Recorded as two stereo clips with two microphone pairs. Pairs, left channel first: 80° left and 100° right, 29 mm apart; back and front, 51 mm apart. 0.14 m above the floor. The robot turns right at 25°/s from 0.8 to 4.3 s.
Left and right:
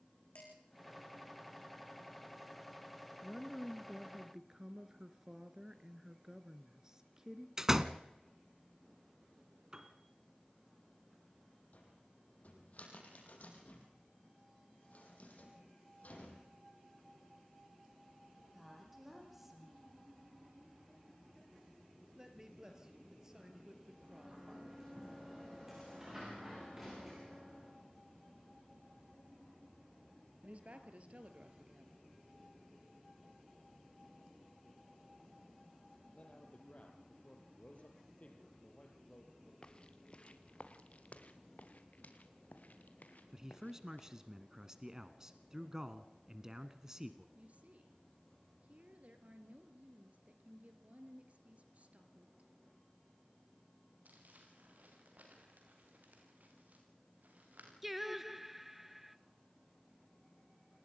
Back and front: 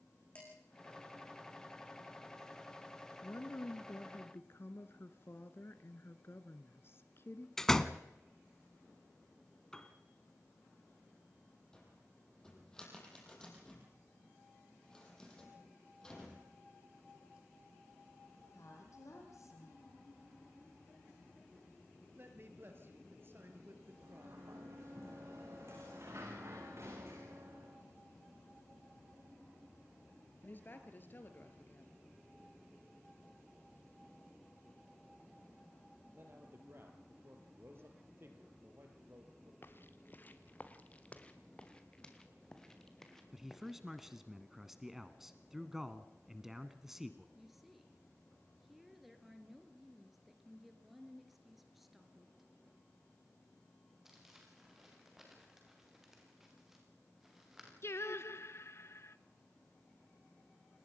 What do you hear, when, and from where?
0.3 s dishes clattering: 110° left, 8 m
3.2 s a woman speaking: 165° left, 1.6 m; by 7.5 s 170° right, 1.6 m
7.6 s a door slam: 120° right, 0.9 m
9.7 s a piano: 120° right, 1.8 m
11.7 s a cupboard door: 100° left, 6.5 m
18.5 s a woman speaking: 170° left, 7.5 m
22.2 s a man speaking: 40° right, 3 m
24.0 s a sliding door: 35° right, 8 m
30.4 s a woman speaking: 135° right, 2.5 m
36.1 s a man speaking: 35° left, 3 m
39.6 s footsteps: 130° left, 2.5 m; by 44.1 s 90° left, 4.5 m
43.3 s a man speaking: 75° right, 1.2 m
47.4 s a woman speaking: 90° right, 3 m
54.0 s crumpling: 85° right, 6 m
57.8 s singing: 170° left, 0.7 m